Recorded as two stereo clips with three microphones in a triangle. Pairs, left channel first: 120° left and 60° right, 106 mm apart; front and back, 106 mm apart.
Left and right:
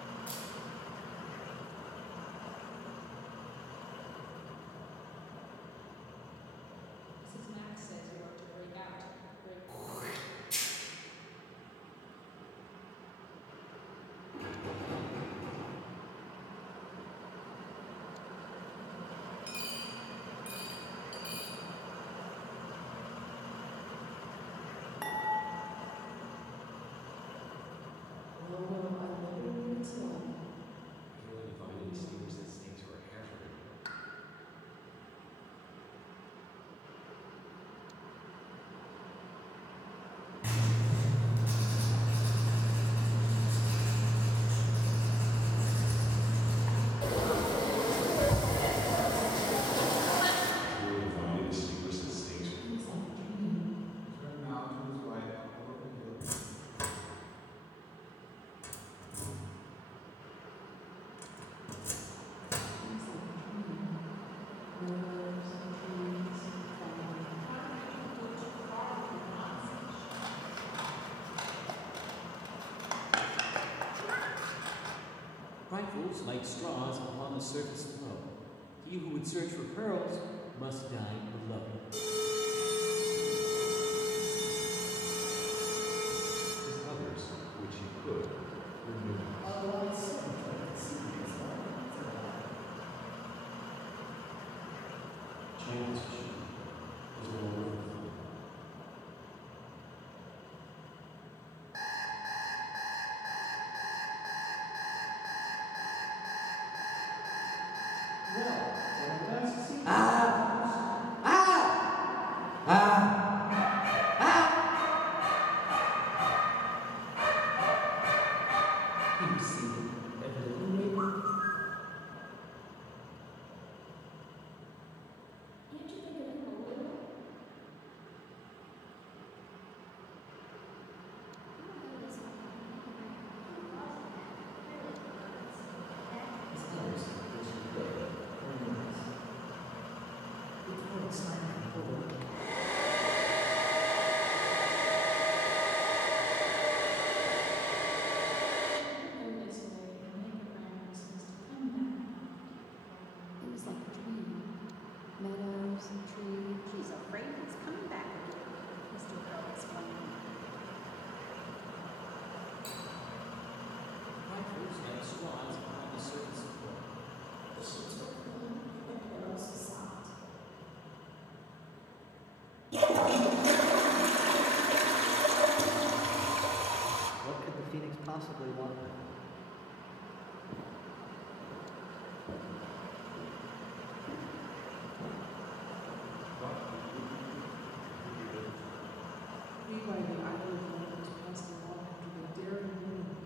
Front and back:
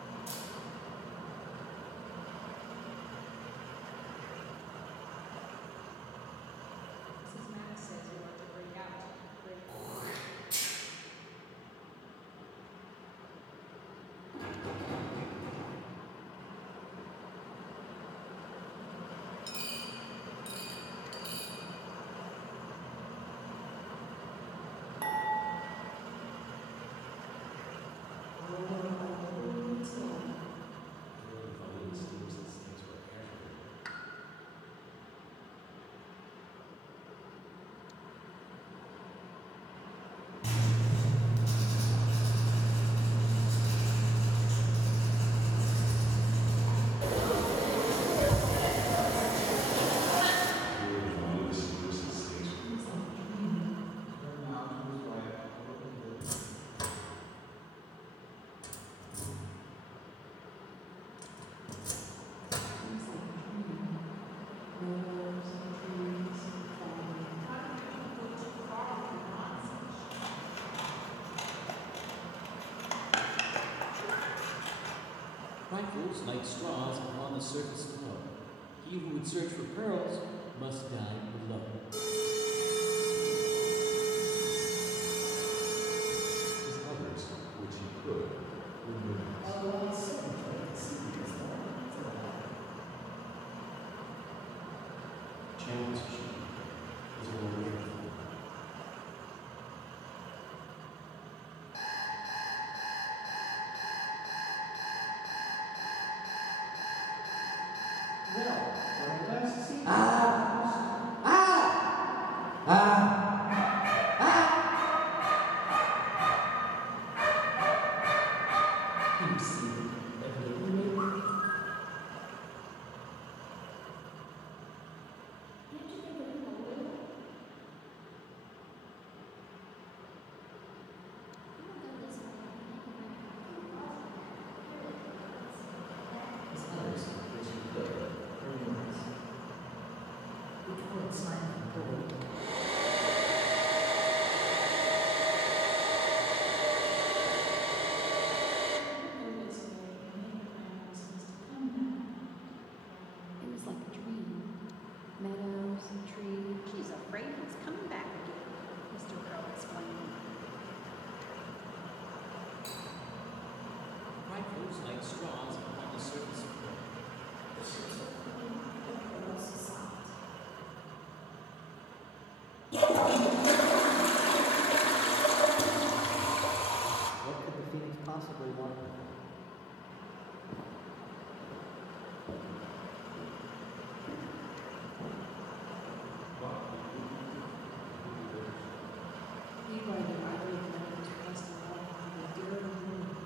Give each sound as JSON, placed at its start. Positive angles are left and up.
{"t": 0.3, "sound": "a camera shutter", "azimuth_deg": -160, "distance_m": 3.0}
{"t": 7.2, "sound": "a woman speaking", "azimuth_deg": 125, "distance_m": 1.5}
{"t": 9.7, "sound": "throat clearing", "azimuth_deg": -155, "distance_m": 1.5}
{"t": 14.3, "sound": "a rattle", "azimuth_deg": -50, "distance_m": 3.0}
{"t": 19.5, "sound": "a dropped coin", "azimuth_deg": -135, "distance_m": 1.2}
{"t": 25.0, "sound": "dishes clattering", "azimuth_deg": -150, "distance_m": 1.1}
{"t": 28.3, "sound": "a woman speaking", "azimuth_deg": -35, "distance_m": 1.8}
{"t": 31.1, "sound": "a man speaking", "azimuth_deg": 40, "distance_m": 1.8}
{"t": 33.9, "sound": "a pop", "azimuth_deg": 85, "distance_m": 0.8}
{"t": 40.4, "sound": "writing", "azimuth_deg": 10, "distance_m": 1.8}
{"t": 47.0, "sound": "frying", "azimuth_deg": 165, "distance_m": 1.0}
{"t": 50.6, "sound": "a man speaking", "azimuth_deg": 30, "distance_m": 3.0}
{"t": 52.6, "sound": "a woman speaking", "azimuth_deg": -10, "distance_m": 3.0}
{"t": 54.0, "sound": "a man speaking", "azimuth_deg": -145, "distance_m": 3.0}
{"t": 56.2, "sound": "a cupboard door", "azimuth_deg": 50, "distance_m": 0.7}
{"t": 62.8, "sound": "a woman speaking", "azimuth_deg": 160, "distance_m": 1.3}
{"t": 67.4, "sound": "a woman speaking", "azimuth_deg": 125, "distance_m": 1.9}
{"t": 70.1, "sound": "scissors", "azimuth_deg": -10, "distance_m": 0.5}
{"t": 74.0, "sound": "a cat meowing", "azimuth_deg": -140, "distance_m": 0.7}
{"t": 75.7, "sound": "a man speaking", "azimuth_deg": 165, "distance_m": 1.0}
{"t": 81.9, "sound": "an alarm", "azimuth_deg": -55, "distance_m": 1.5}
{"t": 86.7, "sound": "a man speaking", "azimuth_deg": -170, "distance_m": 1.2}
{"t": 89.4, "sound": "a man speaking", "azimuth_deg": -170, "distance_m": 2.5}
{"t": 95.6, "sound": "a man speaking", "azimuth_deg": 90, "distance_m": 3.0}
{"t": 101.7, "sound": "an alarm clock", "azimuth_deg": 0, "distance_m": 1.4}
{"t": 108.3, "sound": "a man speaking", "azimuth_deg": -110, "distance_m": 1.1}
{"t": 109.9, "sound": "a scream", "azimuth_deg": -145, "distance_m": 1.1}
{"t": 113.5, "sound": "a dog barking", "azimuth_deg": -75, "distance_m": 3.5}
{"t": 119.2, "sound": "a woman speaking", "azimuth_deg": 15, "distance_m": 1.5}
{"t": 121.0, "sound": "a bird", "azimuth_deg": -10, "distance_m": 0.6}
{"t": 125.7, "sound": "a woman speaking", "azimuth_deg": 105, "distance_m": 1.9}
{"t": 131.6, "sound": "a woman speaking", "azimuth_deg": -10, "distance_m": 1.4}
{"t": 133.4, "sound": "a woman speaking", "azimuth_deg": 40, "distance_m": 2.5}
{"t": 136.5, "sound": "a man speaking", "azimuth_deg": -95, "distance_m": 3.0}
{"t": 140.7, "sound": "a man speaking", "azimuth_deg": -110, "distance_m": 1.9}
{"t": 142.1, "sound": "a hair dryer", "azimuth_deg": -175, "distance_m": 0.6}
{"t": 148.9, "sound": "a woman speaking", "azimuth_deg": 155, "distance_m": 2.0}
{"t": 153.4, "sound": "a woman speaking", "azimuth_deg": 110, "distance_m": 0.7}
{"t": 156.7, "sound": "a woman speaking", "azimuth_deg": -70, "distance_m": 0.7}
{"t": 162.6, "sound": "cutlery clinking", "azimuth_deg": -20, "distance_m": 3.5}
{"t": 164.3, "sound": "a man speaking", "azimuth_deg": 85, "distance_m": 1.2}
{"t": 167.6, "sound": "a woman speaking", "azimuth_deg": -70, "distance_m": 2.0}
{"t": 172.7, "sound": "a toilet flushing", "azimuth_deg": -35, "distance_m": 0.6}
{"t": 177.2, "sound": "a man speaking", "azimuth_deg": 40, "distance_m": 0.9}
{"t": 180.5, "sound": "footsteps", "azimuth_deg": -40, "distance_m": 1.2}
{"t": 186.4, "sound": "a man speaking", "azimuth_deg": -15, "distance_m": 0.9}
{"t": 189.7, "sound": "a woman speaking", "azimuth_deg": -10, "distance_m": 1.4}